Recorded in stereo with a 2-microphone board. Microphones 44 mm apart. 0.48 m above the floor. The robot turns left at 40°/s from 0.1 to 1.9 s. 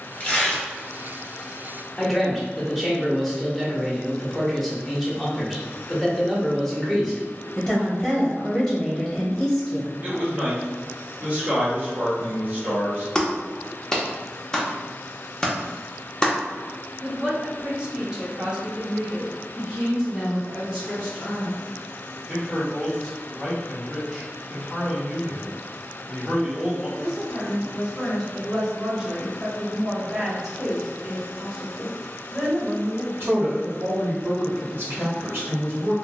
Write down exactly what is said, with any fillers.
I dreamt that the chamber was still decorated with the portraits of ancient authors, but that the number was increased. The tarantelle originated in Ischia. It was night. The sky was sparkling with stars. With what a quick speech had Crosbie completed, he came to them with outstretched arm. "Think her oaths ripe and rich, entirely new to me. We heard the old one—" This apartment was furnished with less luxury, but with more bad taste, if possible, than the one we had. Toda had already brokered for these counters and was working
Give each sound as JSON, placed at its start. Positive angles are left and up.
{"t": 0.2, "sound": "tearing paper", "side_deg": 40, "distance_m": 0.7}
{"t": 2.0, "sound": "a man speaking", "side_deg": 0, "distance_m": 0.8}
{"t": 7.5, "sound": "a woman speaking", "side_deg": 15, "distance_m": 1.8}
{"t": 10.0, "sound": "a man speaking", "side_deg": -30, "distance_m": 1.3}
{"t": 13.2, "sound": "a clap", "side_deg": 15, "distance_m": 0.6}
{"t": 17.0, "sound": "a woman speaking", "side_deg": -20, "distance_m": 0.8}
{"t": 19.6, "sound": "a woman speaking", "side_deg": -15, "distance_m": 1.5}
{"t": 22.3, "sound": "a man speaking", "side_deg": 10, "distance_m": 1.6}
{"t": 27.0, "sound": "a woman speaking", "side_deg": 0, "distance_m": 1.7}
{"t": 33.2, "sound": "a woman speaking", "side_deg": -55, "distance_m": 1.3}